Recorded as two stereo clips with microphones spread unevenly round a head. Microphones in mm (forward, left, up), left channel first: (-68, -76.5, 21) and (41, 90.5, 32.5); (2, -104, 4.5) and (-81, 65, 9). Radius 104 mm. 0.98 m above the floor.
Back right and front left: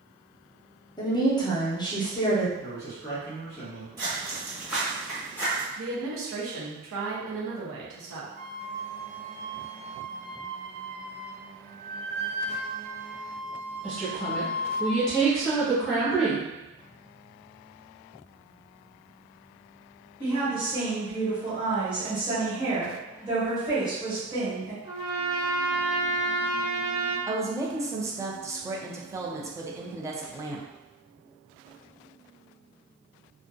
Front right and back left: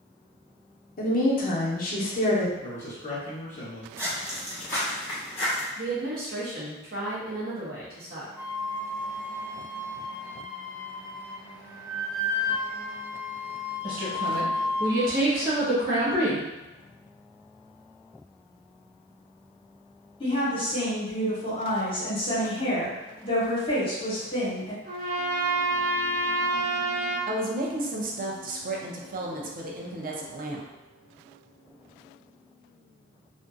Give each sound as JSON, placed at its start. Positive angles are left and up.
{"t": 1.0, "sound": "a woman speaking", "azimuth_deg": -65, "distance_m": 0.7}
{"t": 2.6, "sound": "a man speaking", "azimuth_deg": -60, "distance_m": 0.9}
{"t": 4.0, "sound": "footsteps", "azimuth_deg": 70, "distance_m": 1.0}
{"t": 5.8, "sound": "a woman speaking", "azimuth_deg": 70, "distance_m": 0.8}
{"t": 8.4, "sound": "a flute", "azimuth_deg": 80, "distance_m": 1.6}
{"t": 13.8, "sound": "a woman speaking", "azimuth_deg": 155, "distance_m": 1.1}
{"t": 20.2, "sound": "a woman speaking", "azimuth_deg": -10, "distance_m": 1.2}
{"t": 24.8, "sound": "a trumpet", "azimuth_deg": 115, "distance_m": 0.6}
{"t": 27.3, "sound": "a woman speaking", "azimuth_deg": 130, "distance_m": 0.5}